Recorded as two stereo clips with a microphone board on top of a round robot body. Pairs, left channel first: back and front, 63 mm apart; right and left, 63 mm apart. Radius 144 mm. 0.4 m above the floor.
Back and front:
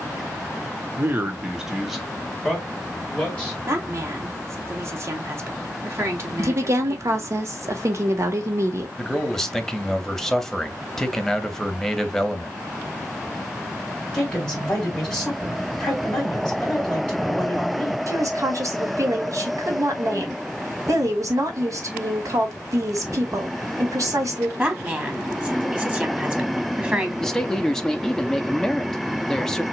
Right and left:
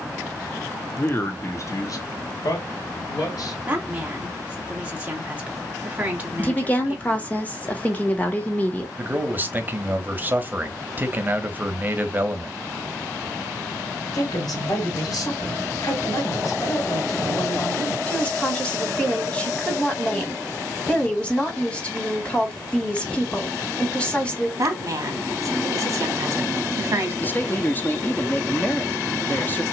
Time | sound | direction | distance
1.0 | a man speaking | 40° right | 1.1 m
3.7 | a woman speaking | 25° left | 1.9 m
6.4 | a woman speaking | 30° right | 1.6 m
9.0 | a man speaking | 105° left | 1.2 m
14.1 | a woman speaking | 105° right | 3 m
18.1 | a woman speaking | 20° right | 2 m
24.6 | a woman speaking | 65° left | 1.9 m
27.2 | a man speaking | 105° right | 0.8 m